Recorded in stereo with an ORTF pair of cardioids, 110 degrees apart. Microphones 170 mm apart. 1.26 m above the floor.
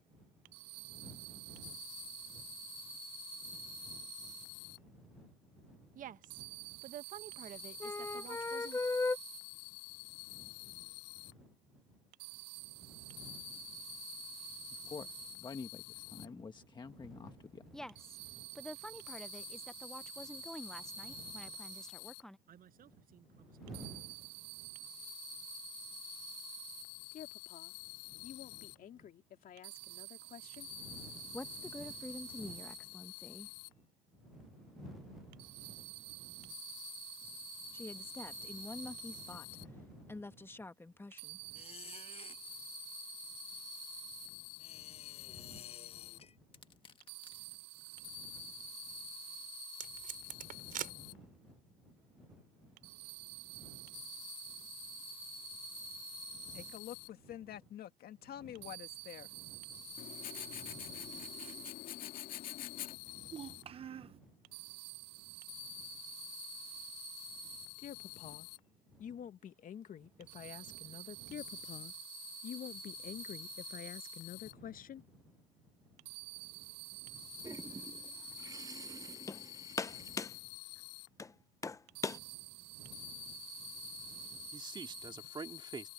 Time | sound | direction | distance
6.0 | a woman speaking | 55° right | ?
7.8 | a flute | 15° left | ?
14.7 | a man speaking | 25° left | ?
17.7 | a woman speaking | 5° left | ?
22.5 | a man speaking | 60° right | ?
27.1 | a woman speaking | 55° left | ?
31.3 | a woman speaking | 10° left | ?
37.7 | a woman speaking | 15° left | ?
41.5 | a squeak | 40° left | ?
46.5 | crushing | 30° left | ?
49.8 | tape being pulled | 55° right | ?
56.5 | a woman speaking | 65° left | ?
60.0 | writing | 60° left | ?
63.1 | a child speaking | 35° right | ?
67.8 | a woman speaking | 50° left | ?
71.3 | a woman speaking | 55° left | ?
77.4 | a toilet flushing | 20° right | ?
79.3 | hammering | 20° left | ?
84.5 | a man speaking | 25° right | ?